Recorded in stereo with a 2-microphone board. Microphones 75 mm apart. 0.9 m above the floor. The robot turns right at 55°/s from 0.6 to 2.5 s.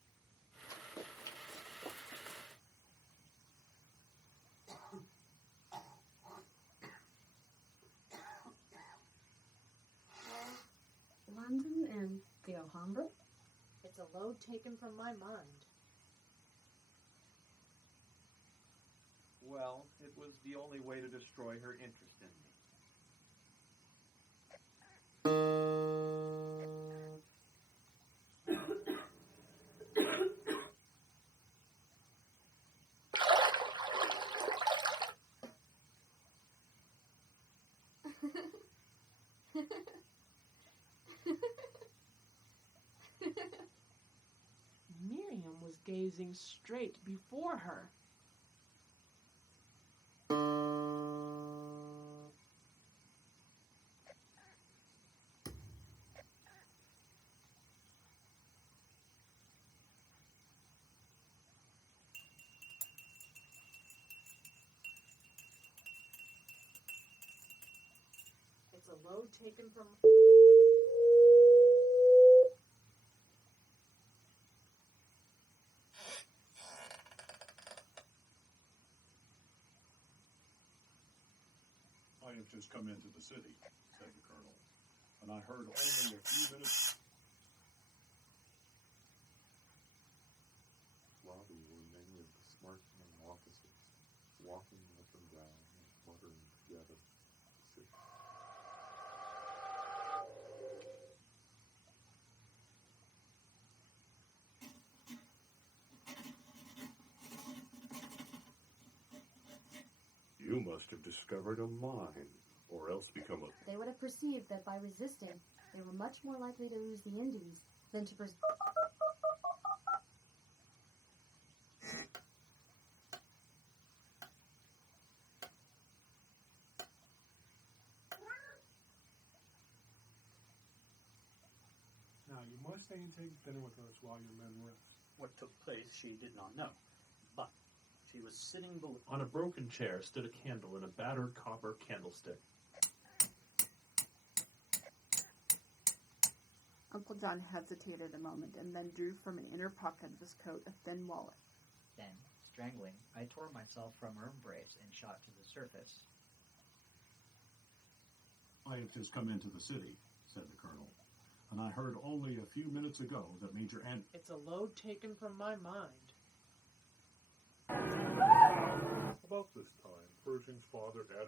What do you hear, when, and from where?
0.7 s running footsteps: 55° left (ahead or behind), 1.5 m; by 2.2 s 20° left (ahead or behind), 1.0 m
4.7 s throat clearing: 5° left (ahead or behind), 1.7 m
11.3 s a woman speaking: 10° left (ahead or behind), 1.7 m
13.8 s a woman speaking: 55° right (ahead or behind), 1.1 m
19.4 s a man speaking: 20° right (ahead or behind), 1.3 m
25.2 s a guitar: 75° right (ahead or behind), 1.1 m
28.4 s a cough: 25° left (ahead or behind), 0.6 m
33.1 s a splash: 75° right (ahead or behind), 0.5 m
35.4 s a snare drum: 60° left (ahead or behind), 1.0 m
38.0 s a giggle: 65° right (ahead or behind), 1.0 m
44.9 s a woman speaking: 10° left (ahead or behind), 0.7 m
50.3 s a guitar: 60° right (ahead or behind), 0.8 m
55.5 s a thud: 50° left (ahead or behind), 1.1 m
62.1 s cutlery clinking: centre (ahead or behind), 1.8 m
68.7 s a woman speaking: 55° right (ahead or behind), 1.7 m
70.0 s an alarm: 20° left (ahead or behind), 1.1 m
75.9 s a squeak: centre (ahead or behind), 1.7 m
82.2 s a man speaking: 45° right (ahead or behind), 1.3 m
85.8 s a drill: 40° right (ahead or behind), 1.2 m
91.2 s a man speaking: 55° right (ahead or behind), 1.5 m
97.9 s a whoosh: 15° left (ahead or behind), 1.3 m
104.6 s writing: centre (ahead or behind), 2.0 m
110.4 s a man speaking: 30° right (ahead or behind), 0.8 m
113.6 s a woman speaking: 60° right (ahead or behind), 1.0 m
118.4 s a phone buzzing: 35° left (ahead or behind), 1.3 m
122.1 s a clunk: 50° right (ahead or behind), 0.9 m
128.2 s a cat meowing: centre (ahead or behind), 1.2 m
132.3 s a man speaking: 30° right (ahead or behind), 1.6 m
135.2 s a man speaking: 60° right (ahead or behind), 1.2 m
139.1 s a man speaking: 10° left (ahead or behind), 1.9 m
142.8 s hammering: 5° left (ahead or behind), 2.0 m
146.9 s a woman speaking: 45° left (ahead or behind), 0.5 m
152.0 s a man speaking: 15° right (ahead or behind), 0.8 m
158.7 s a man speaking: 75° left (ahead or behind), 1.4 m
164.1 s a woman speaking: 10° right (ahead or behind), 1.0 m
167.7 s a scream: 25° left (ahead or behind), 0.9 m
169.2 s a man speaking: 40° right (ahead or behind), 0.8 m